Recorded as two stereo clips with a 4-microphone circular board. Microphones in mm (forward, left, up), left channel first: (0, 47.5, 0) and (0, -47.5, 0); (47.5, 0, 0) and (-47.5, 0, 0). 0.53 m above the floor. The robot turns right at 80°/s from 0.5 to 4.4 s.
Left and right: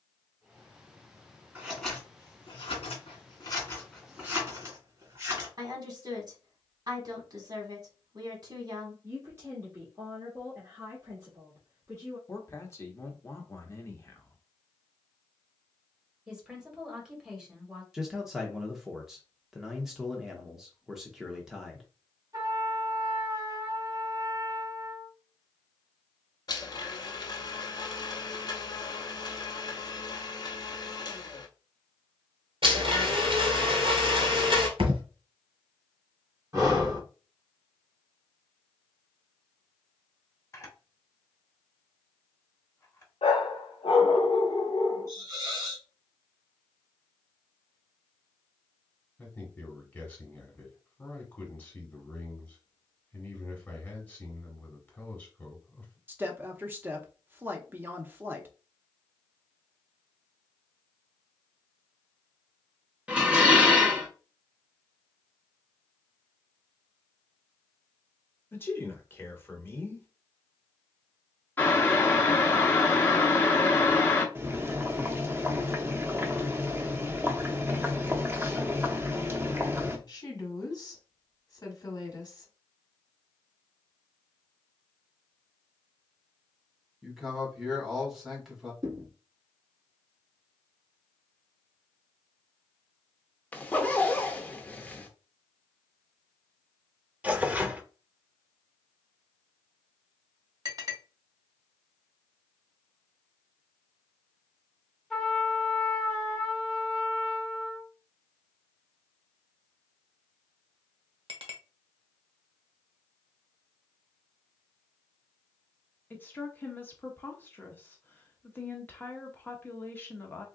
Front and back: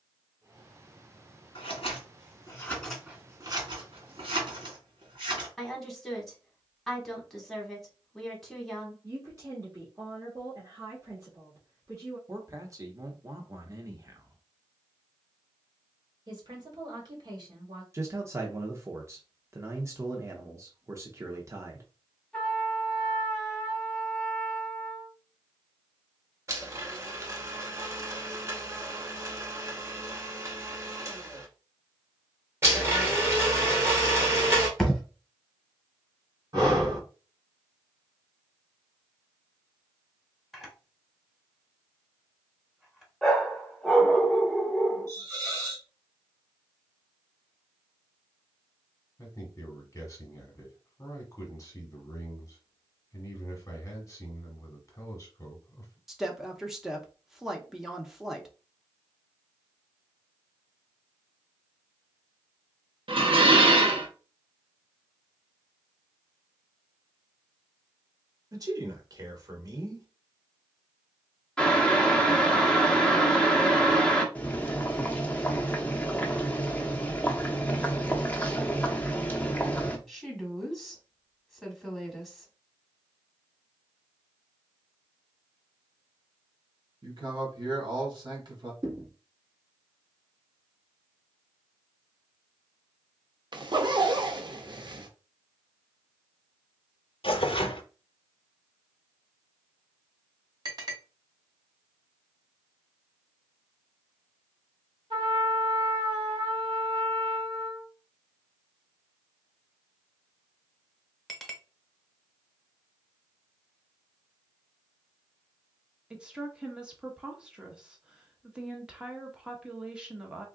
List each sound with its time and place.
1.6 s scissors: 20° right, 2.5 m; by 5.5 s 150° right, 2.5 m
5.6 s a woman speaking: 85° right, 1.5 m
9.0 s a woman speaking: 140° right, 1.7 m
12.3 s a man speaking: 140° left, 1.0 m
16.3 s a woman speaking: 170° right, 1.6 m
17.9 s a man speaking: 175° right, 0.7 m
22.3 s a trumpet: 80° right, 1.5 m
26.5 s a blender: 130° left, 0.8 m
32.6 s a blender: 120° right, 1.7 m
34.8 s a thud: 90° right, 1.2 m
36.5 s breathing: 140° right, 2 m
40.5 s a camera shutter: 95° left, 1.4 m
43.2 s a dog barking: 85° left, 0.8 m
45.1 s a hiss: 135° right, 2 m
49.2 s a man speaking: 30° left, 1.5 m
56.1 s a woman speaking: 100° right, 0.7 m
63.1 s dishes clattering: 170° right, 0.9 m
68.5 s a man speaking: 145° left, 1.2 m
71.6 s boiling: 70° left, 1.0 m
74.3 s boiling: 50° right, 0.7 m
80.1 s a woman speaking: 95° left, 1.5 m
87.0 s a man speaking: 175° right, 1.7 m
88.8 s a thud: 140° right, 2 m
93.5 s a zipper: 160° left, 0.7 m
97.2 s tearing paper: 15° right, 0.6 m
100.7 s a clink: 140° right, 2 m
105.1 s a trumpet: 175° left, 1.5 m
111.3 s a clink: 85° right, 0.9 m
116.1 s a woman speaking: 115° left, 0.9 m